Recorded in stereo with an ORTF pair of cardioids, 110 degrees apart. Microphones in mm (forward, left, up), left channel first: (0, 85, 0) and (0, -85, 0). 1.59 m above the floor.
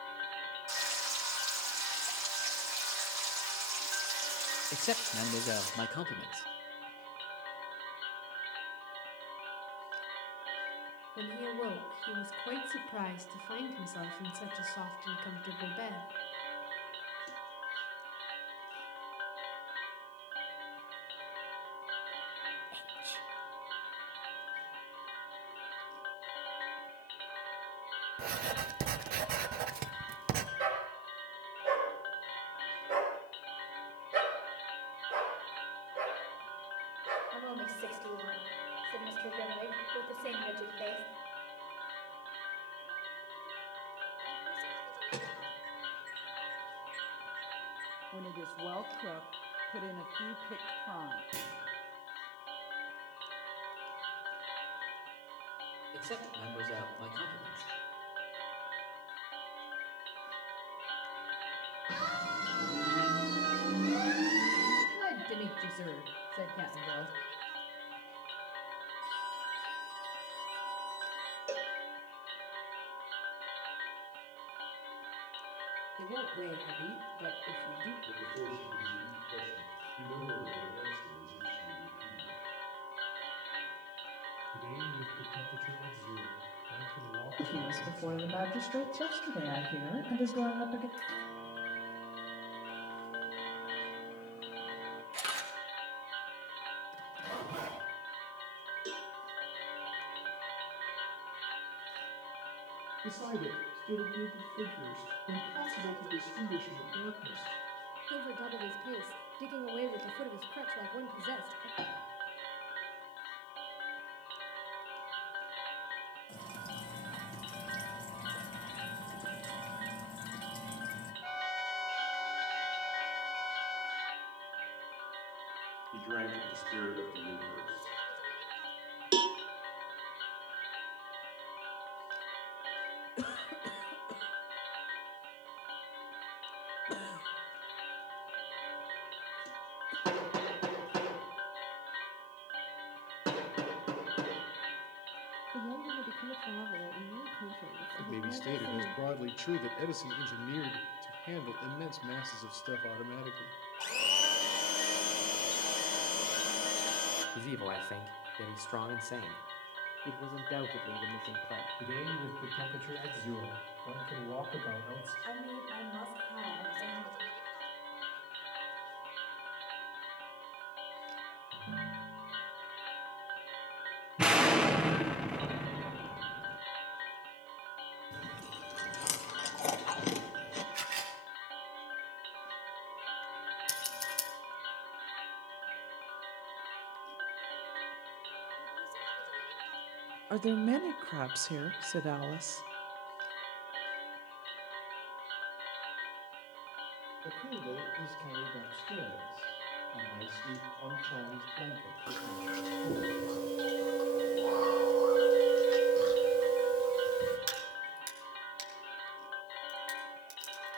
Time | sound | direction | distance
0.7 | frying | 15° right | 5 m
4.7 | a man speaking | 55° left | 0.5 m
11.2 | a woman speaking | 55° left | 1.3 m
22.7 | whispering | 15° right | 0.5 m
28.2 | writing | 60° right | 0.7 m
30.6 | a dog barking | 60° right | 7 m
37.3 | a woman speaking | 55° right | 6 m
45.1 | an alarm | 65° right | 3 m
48.1 | a woman speaking | 5° right | 0.9 m
51.3 | a clunk | 65° right | 4 m
55.9 | a man speaking | 40° right | 5.5 m
61.9 | a siren | 35° right | 3 m
64.9 | a woman speaking | 60° left | 1.3 m
69.0 | a violin | 40° right | 4.5 m
71.5 | a cowbell | 15° right | 0.9 m
76.0 | a woman speaking | 65° right | 2.5 m
78.0 | a man speaking | 65° right | 6.5 m
84.5 | a man speaking | 60° right | 5.5 m
87.4 | a woman speaking | 5° right | 3 m
91.0 | a microwave | 65° right | 2 m
95.1 | a camera shutter | 40° right | 4 m
96.9 | a zipper | 55° right | 5.5 m
98.8 | a cowbell | 55° right | 2.5 m
103.0 | a woman speaking | 70° right | 2 m
108.1 | a woman speaking | 60° right | 1.3 m
111.8 | a piano | 25° right | 2 m
116.3 | dripping | 30° left | 1.7 m
121.2 | a trumpet | straight ahead | 0.9 m
125.9 | a man speaking | 35° right | 4 m
129.1 | a cowbell | 30° right | 0.7 m
133.2 | a cough | 35° left | 0.9 m
140.1 | hammering | 70° right | 4.5 m
145.5 | a woman speaking | 10° right | 1.2 m
148.0 | a man speaking | 70° left | 1.0 m
153.8 | a blender | 50° left | 2 m
157.3 | a man speaking | 65° left | 1.0 m
160.1 | a man speaking | 45° left | 0.6 m
161.8 | a man speaking | 10° left | 3 m
165.2 | a woman speaking | 35° right | 5 m
171.5 | a ringtone | 65° right | 1.7 m
174.2 | an explosion | 5° right | 1.3 m
178.1 | chewing | 45° left | 1.2 m
180.7 | a camera shutter | 65° right | 3 m
183.7 | scissors | 5° left | 1.5 m
190.3 | a woman speaking | 65° right | 0.6 m
197.2 | a man speaking | 50° right | 3.5 m
202.1 | chewing | 65° right | 3 m
207.5 | a crack | 55° right | 2.5 m